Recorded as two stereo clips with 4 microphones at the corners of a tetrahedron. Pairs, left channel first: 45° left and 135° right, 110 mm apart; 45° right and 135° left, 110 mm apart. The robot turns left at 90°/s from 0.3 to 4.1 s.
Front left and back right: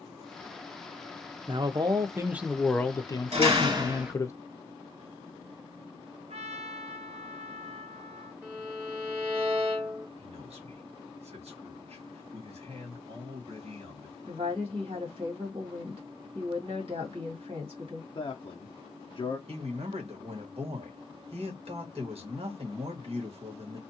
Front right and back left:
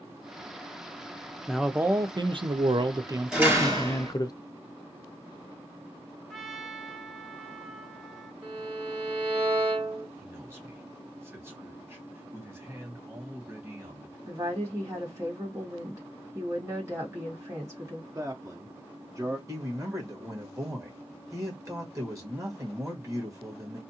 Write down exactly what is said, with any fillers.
Now, of all things in the world that the unfortunate man could have... He knows me, said Scrooge, with his hand already on the... Provided he had a favourable wind, he would no doubt be in France with him. Baffling. He remembered that when a boy, he had thought there was nothing more beautiful than the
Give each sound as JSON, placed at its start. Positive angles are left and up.
{"t": 1.5, "sound": "a man speaking", "azimuth_deg": -125, "distance_m": 0.5}
{"t": 3.3, "sound": "a door slam", "azimuth_deg": -140, "distance_m": 2.5}
{"t": 6.3, "sound": "a trumpet", "azimuth_deg": -135, "distance_m": 0.9}
{"t": 8.4, "sound": "a violin", "azimuth_deg": 160, "distance_m": 2.0}
{"t": 10.2, "sound": "a man speaking", "azimuth_deg": -155, "distance_m": 2.0}
{"t": 14.3, "sound": "a woman speaking", "azimuth_deg": -165, "distance_m": 2.5}
{"t": 18.1, "sound": "a man speaking", "azimuth_deg": 75, "distance_m": 0.7}
{"t": 19.5, "sound": "a man speaking", "azimuth_deg": -160, "distance_m": 1.9}